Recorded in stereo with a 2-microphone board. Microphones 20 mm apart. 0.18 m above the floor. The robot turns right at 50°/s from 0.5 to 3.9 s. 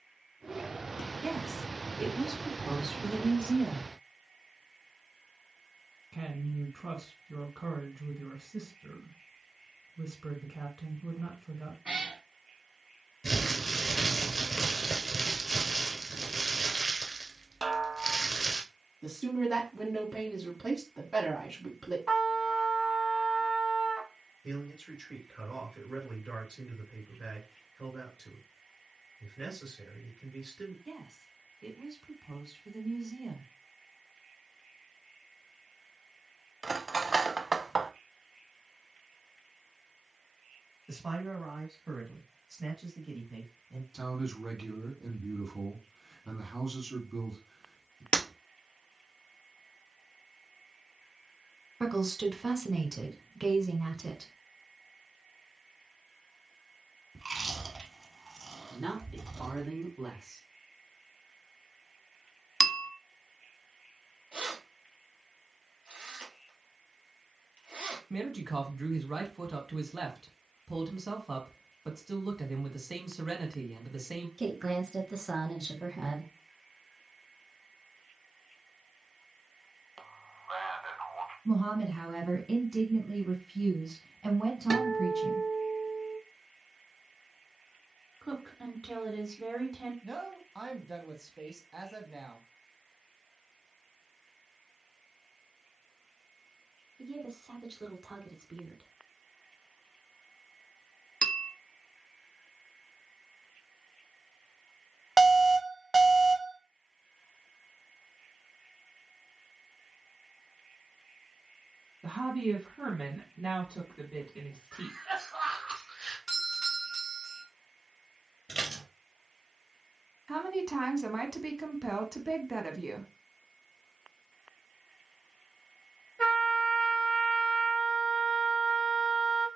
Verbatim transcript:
Yes, it was proposed for the museum. "Can you trust your courage with your sister?" whispered the captain, who had not forgotten. The sooner that window pane is replaced, the better I shall be pleased. Feeling its retreat cut off, it readily darts into the paper bag held out to it. If necessary, it can be still. Yes, it was proposed for the museum. The spider arrives hurriedly, snatches the guinea pig, and... The town is regular and beautiful, and the houses are built... Freckles stood fascinated, gazing at it. Not a farthing less. Merjikov drew his right foot up to his left, pulled himself up, but still looked at him with the same serenity and the same... Kate glanced at the sun and shook her head. Mohammed, however, indignantly refused and went on preaching. Cook until it is very tender. No, I'm done with space as of now. He gave a savage little tug at his beard. The hobby of Herman now took the bit in his teeth. How many times am I to be compelled to beg that of you?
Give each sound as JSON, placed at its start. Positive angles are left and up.
{"t": 1.2, "sound": "a woman speaking", "azimuth_deg": -10, "distance_m": 2.0}
{"t": 6.1, "sound": "a woman speaking", "side_deg": -25, "distance_m": 1.7}
{"t": 11.8, "sound": "a cat meowing", "side_deg": -70, "distance_m": 2.0}
{"t": 13.2, "sound": "crumpling", "side_deg": 30, "distance_m": 1.2}
{"t": 17.6, "sound": "a snare drum", "side_deg": 10, "distance_m": 0.8}
{"t": 19.0, "sound": "a woman speaking", "side_deg": 25, "distance_m": 1.3}
{"t": 22.1, "sound": "a trumpet", "side_deg": 25, "distance_m": 0.8}
{"t": 24.4, "sound": "a man speaking", "side_deg": 55, "distance_m": 2.5}
{"t": 30.9, "sound": "a woman speaking", "side_deg": 5, "distance_m": 1.5}
{"t": 36.6, "sound": "cutlery clinking", "side_deg": -5, "distance_m": 0.6}
{"t": 40.9, "sound": "a man speaking", "side_deg": -20, "distance_m": 1.7}
{"t": 43.9, "sound": "a man speaking", "side_deg": -20, "distance_m": 1.3}
{"t": 48.1, "sound": "breaking glass", "side_deg": 55, "distance_m": 1.2}
{"t": 51.8, "sound": "a woman speaking", "side_deg": 10, "distance_m": 1.4}
{"t": 57.1, "sound": "chewing", "side_deg": -25, "distance_m": 1.5}
{"t": 58.7, "sound": "a man speaking", "side_deg": 25, "distance_m": 1.7}
{"t": 62.6, "sound": "a bell", "side_deg": 35, "distance_m": 0.6}
{"t": 64.3, "sound": "keys jangling", "side_deg": -70, "distance_m": 2.5}
{"t": 68.1, "sound": "a man speaking", "side_deg": -20, "distance_m": 1.2}
{"t": 74.4, "sound": "a woman speaking", "side_deg": 45, "distance_m": 1.7}
{"t": 80.0, "sound": "a man speaking", "side_deg": 30, "distance_m": 1.1}
{"t": 81.5, "sound": "a woman speaking", "side_deg": 30, "distance_m": 1.9}
{"t": 84.7, "sound": "a guitar", "side_deg": 35, "distance_m": 2.5}
{"t": 88.2, "sound": "a woman speaking", "side_deg": -15, "distance_m": 1.4}
{"t": 90.0, "sound": "a woman speaking", "side_deg": 20, "distance_m": 1.3}
{"t": 97.0, "sound": "a woman speaking", "side_deg": -40, "distance_m": 1.5}
{"t": 101.2, "sound": "a bell", "side_deg": 60, "distance_m": 0.5}
{"t": 105.2, "sound": "an alarm", "side_deg": -5, "distance_m": 0.9}
{"t": 112.0, "sound": "a woman speaking", "side_deg": -60, "distance_m": 2.0}
{"t": 114.7, "sound": "a cough", "side_deg": -50, "distance_m": 3.0}
{"t": 116.3, "sound": "a doorbell", "side_deg": -35, "distance_m": 2.0}
{"t": 118.5, "sound": "dishes clattering", "side_deg": 65, "distance_m": 2.0}
{"t": 120.3, "sound": "a woman speaking", "side_deg": 10, "distance_m": 1.1}
{"t": 126.2, "sound": "a trumpet", "side_deg": 65, "distance_m": 2.0}